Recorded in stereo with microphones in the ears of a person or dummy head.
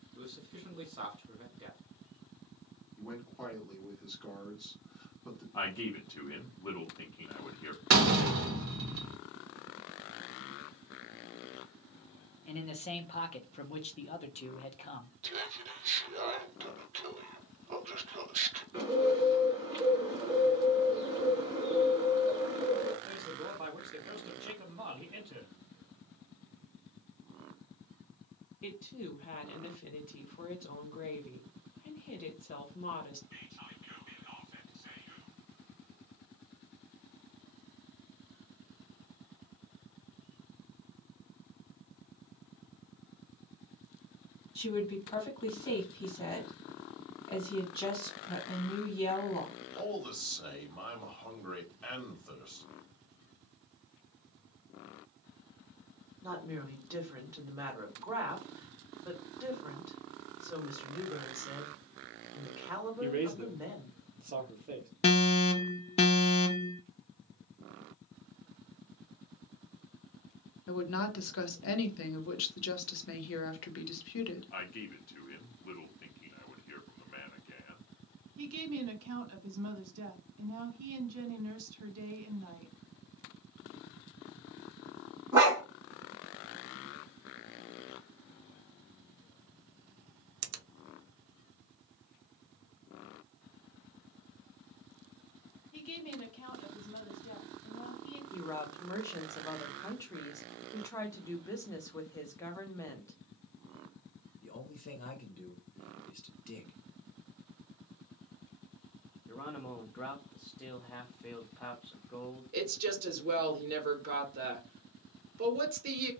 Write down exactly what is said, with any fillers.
It was sufficiently soft to prevent death. He went quietly with his guards, but the... I gave it to him, little thinking I would hear. And in the same pocket from which the other two had come. Take it easy, I ain't gonna kill you. I'm just gonna stick. There's the door by which the ghost of Jacob Marley entered. It too had an affinity for its own gravy, and hid itself modestly. She would be perfectly safe, he said, as he had just put a new Yale lock. All the same, I'm hungry and thirsty. Not merely different in the matter of graft, but different, so Mister Newberry said, in the caliber of the them. men. Saw her face. I would not discuss anything of which the justice may hereafter be disputed. I gave it to him, little thinking I would hear from the man again. He gave me an account of his mother's death, and how he and Jenny nursed her day and night. He gave me an account of his mother's death, and how he and he robbed merchants of other countries who tried to do business with his government. The only thing I can do is to dig. Geronimo dropped the still half-filled pouch of gold. It's just as well he never got that. But what's the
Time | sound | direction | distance
0.1 | a man speaking | 30° right (ahead or behind) | 1.5 m
3.0 | a man speaking | centre (ahead or behind) | 1.2 m
5.5 | a man speaking | 20° left (ahead or behind) | 0.7 m
7.9 | a door slam | 50° right (ahead or behind) | 0.8 m
12.4 | a man speaking | 30° left (ahead or behind) | 0.6 m
15.2 | laughter | 35° right (ahead or behind) | 0.7 m
18.7 | a bird | 25° right (ahead or behind) | 1.8 m
23.0 | a man speaking | 30° right (ahead or behind) | 1.5 m
28.6 | a woman speaking | 35° left (ahead or behind) | 1.0 m
33.3 | whispering | 15° right (ahead or behind) | 1.3 m
44.5 | a woman speaking | 25° left (ahead or behind) | 1.5 m
49.8 | a man speaking | 5° left (ahead or behind) | 1.4 m
56.2 | a woman speaking | 15° right (ahead or behind) | 1.4 m
63.0 | a man speaking | 40° right (ahead or behind) | 0.7 m
65.0 | an alarm | 30° left (ahead or behind) | 0.7 m
70.7 | a woman speaking | 70° left (ahead or behind) | 0.7 m
74.5 | a man speaking | 35° left (ahead or behind) | 0.6 m
78.4 | a woman speaking | 75° right (ahead or behind) | 0.9 m
85.3 | a dog barking | 15° right (ahead or behind) | 1.2 m
90.4 | a finger snap | 80° right | 0.6 m
95.7 | a woman speaking | 35° left (ahead or behind) | 1.2 m
98.3 | a woman speaking | 15° left (ahead or behind) | 0.7 m
104.4 | a man speaking | 40° left (ahead or behind) | 1.0 m
109.3 | a man speaking | 10° left (ahead or behind) | 0.5 m
112.5 | a woman speaking | 45° right (ahead or behind) | 0.9 m